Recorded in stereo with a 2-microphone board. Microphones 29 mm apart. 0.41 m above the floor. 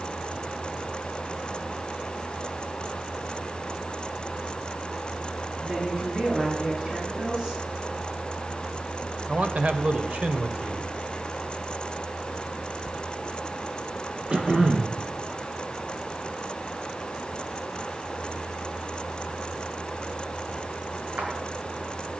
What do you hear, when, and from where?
5.6 s a woman speaking: 25° right (ahead or behind), 8 m
9.3 s a man speaking: 50° right (ahead or behind), 1.7 m
14.3 s throat clearing: 35° right (ahead or behind), 3 m
21.2 s a clap: 45° right (ahead or behind), 5.5 m